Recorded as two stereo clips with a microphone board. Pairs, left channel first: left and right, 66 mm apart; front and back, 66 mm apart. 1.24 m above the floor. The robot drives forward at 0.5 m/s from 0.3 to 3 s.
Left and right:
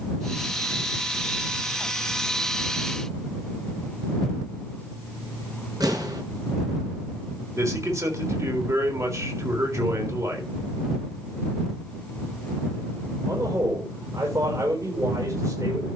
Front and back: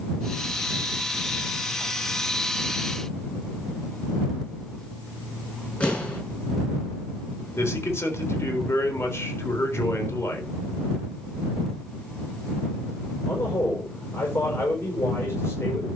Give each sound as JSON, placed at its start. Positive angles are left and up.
{"t": 5.8, "sound": "an explosion", "azimuth_deg": -70, "distance_m": 5.0}
{"t": 7.6, "sound": "a man speaking", "azimuth_deg": -50, "distance_m": 4.0}
{"t": 13.3, "sound": "a man speaking", "azimuth_deg": -50, "distance_m": 5.0}